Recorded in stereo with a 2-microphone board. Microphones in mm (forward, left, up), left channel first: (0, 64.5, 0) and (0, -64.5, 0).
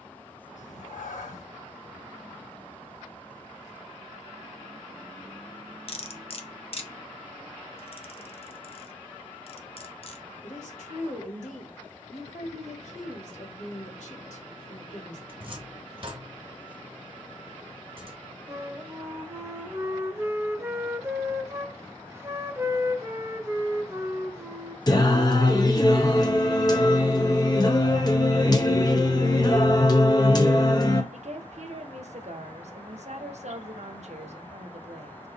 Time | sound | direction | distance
0.6 | a cat meowing | 80° left | 0.7 m
5.9 | cutlery clinking | 50° left (ahead or behind) | 0.5 m
10.4 | a woman speaking | 65° left (ahead or behind) | 1.5 m
15.3 | a cupboard door | 40° right (ahead or behind) | 0.8 m
18.5 | a flute | 20° right (ahead or behind) | 0.6 m
24.9 | singing | 30° left (ahead or behind) | 0.6 m
31.1 | a woman speaking | 60° right (ahead or behind) | 0.7 m